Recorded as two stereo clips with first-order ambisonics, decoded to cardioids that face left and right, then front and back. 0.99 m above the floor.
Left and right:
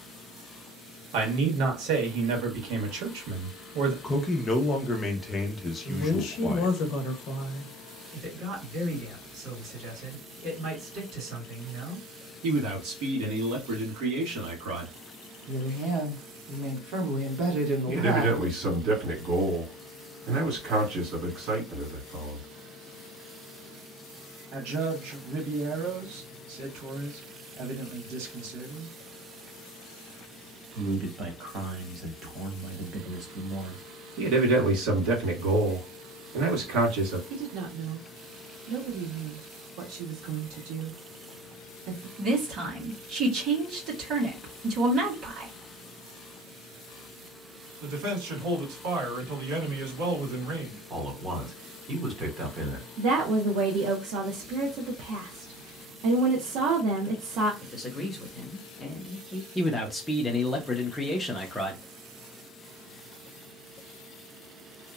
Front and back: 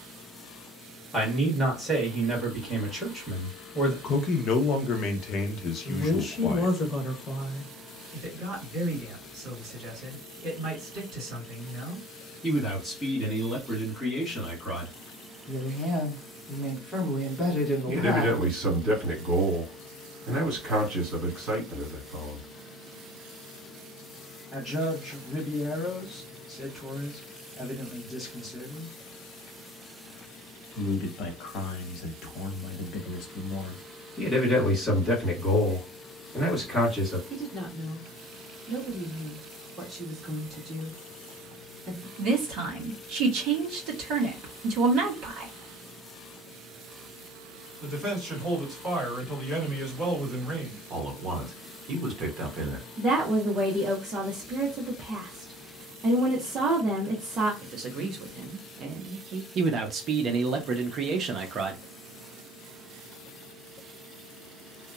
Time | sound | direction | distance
1.1 | a man speaking | 85° right | 1.4 m
4.0 | a man speaking | 25° left | 0.5 m
5.8 | a woman speaking | 70° left | 0.7 m
8.1 | a man speaking | 140° right | 1.7 m
12.4 | a man speaking | 80° right | 1.6 m
15.5 | a woman speaking | 85° right | 1.1 m
17.9 | a man speaking | 135° right | 1.8 m
24.5 | a man speaking | 75° right | 1.3 m
30.8 | a man speaking | 40° right | 1.0 m
34.2 | a man speaking | 80° right | 1.6 m
37.3 | a woman speaking | 95° right | 1.3 m
42.2 | a woman speaking | 145° right | 1.4 m
47.8 | a man speaking | 85° right | 1.7 m
50.9 | a man speaking | 150° right | 1.0 m
53.0 | a woman speaking | 115° right | 0.8 m
57.6 | a man speaking | 165° left | 0.8 m
59.5 | a man speaking | 170° left | 0.6 m